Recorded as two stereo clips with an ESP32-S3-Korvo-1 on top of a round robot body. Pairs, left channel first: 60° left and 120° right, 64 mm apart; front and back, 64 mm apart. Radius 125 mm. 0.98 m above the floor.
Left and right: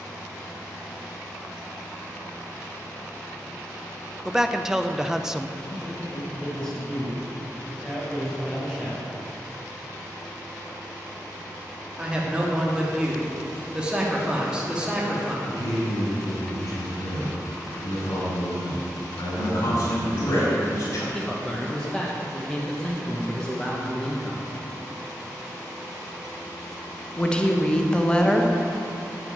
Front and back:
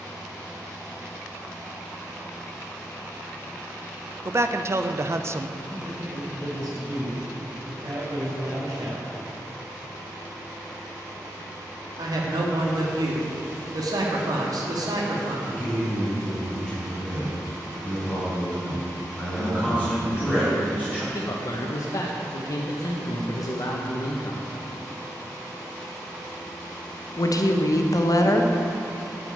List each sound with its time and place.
4.2 s a man speaking: 160° left, 0.9 m
5.6 s a man speaking: 140° left, 5.5 m
12.0 s a man speaking: 165° left, 2.5 m
15.5 s a man speaking: 80° left, 5 m
19.3 s a man speaking: 105° left, 5 m
21.1 s a man speaking: 20° right, 1.3 m
27.2 s a woman speaking: 15° right, 1.4 m